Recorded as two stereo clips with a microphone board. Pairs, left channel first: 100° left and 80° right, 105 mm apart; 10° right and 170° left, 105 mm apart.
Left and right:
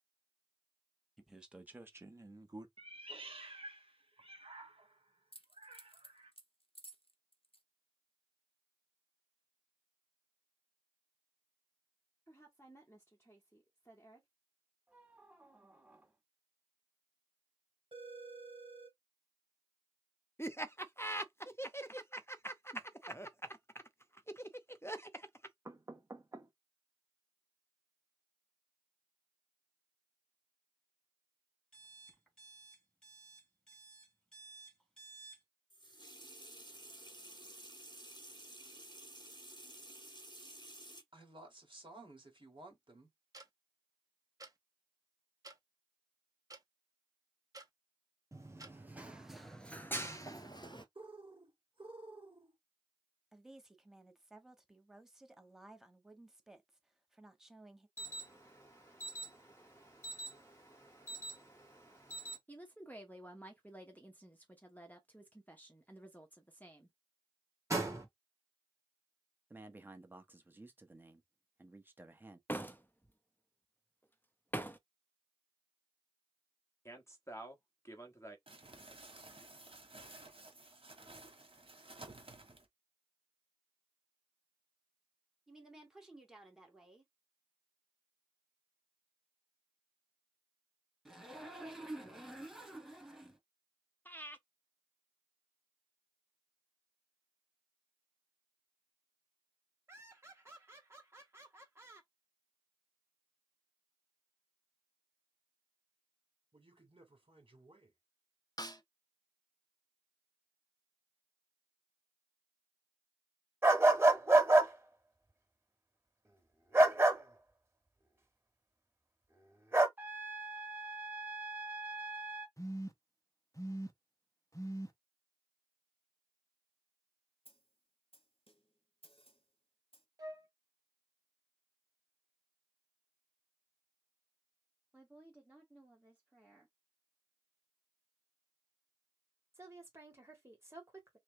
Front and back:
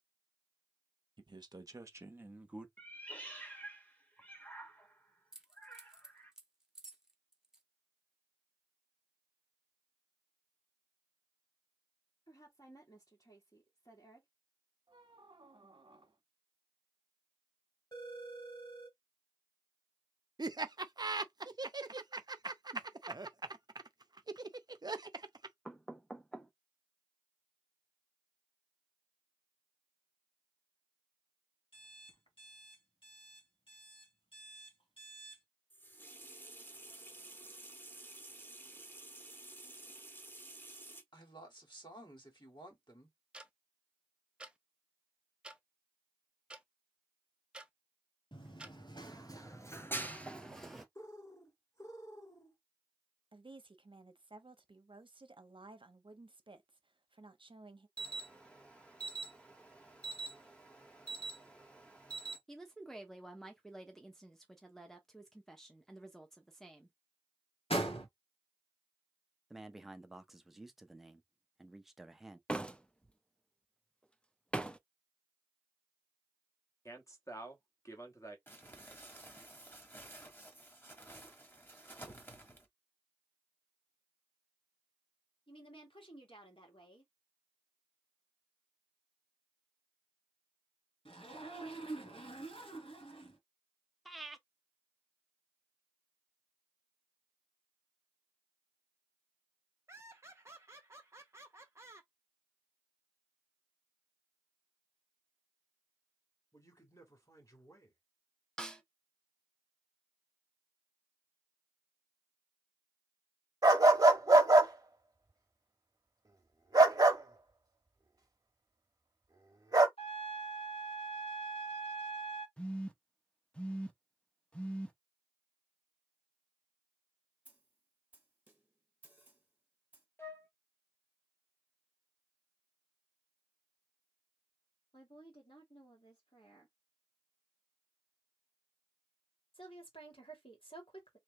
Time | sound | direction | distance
1.2 | a man speaking | 170° right | 0.9 m
2.8 | a cat meowing | 85° right | 1.1 m
5.3 | keys jangling | 85° left | 0.9 m
12.3 | a woman speaking | 35° left | 1.4 m
14.9 | a squeak | 155° right | 1.1 m
17.9 | a phone ringing | 60° right | 2.5 m
20.4 | laughter | 150° left | 0.6 m
25.6 | knocking | 85° right | 0.8 m
31.7 | an alarm clock | 15° left | 2 m
35.7 | a running tap | 60° left | 1.3 m
41.1 | a woman speaking | 50° right | 2 m
43.3 | ticking | 110° right | 0.7 m
48.3 | running footsteps | 25° right | 1.3 m
51.0 | a bird | 65° right | 2.5 m
53.3 | a woman speaking | 165° right | 0.9 m
58.0 | an alarm | 60° left | 1.8 m
62.5 | a woman speaking | 70° left | 1.0 m
67.7 | a door slam | 20° right | 1.8 m
69.5 | a man speaking | 105° right | 0.8 m
72.5 | a door slam | 60° left | 0.5 m
76.8 | a man speaking | 45° left | 1.3 m
78.5 | crumpling | 80° right | 1.3 m
85.5 | a woman speaking | 5° left | 2 m
91.0 | a zipper | 5° left | 2.5 m
94.0 | breathing | 80° left | 0.7 m
99.9 | laughter | 135° right | 0.8 m
106.5 | a man speaking | 60° right | 2.5 m
108.6 | a snare drum | 70° left | 0.8 m
113.6 | a dog barking | 140° right | 1.1 m
120.0 | a trumpet | 5° right | 1.0 m
122.6 | a phone buzzing | 65° left | 0.8 m
127.5 | a snare drum | 100° left | 1.1 m
130.2 | a flute | 60° right | 1.2 m
134.9 | a woman speaking | straight ahead | 1.8 m
139.5 | a woman speaking | 20° right | 2 m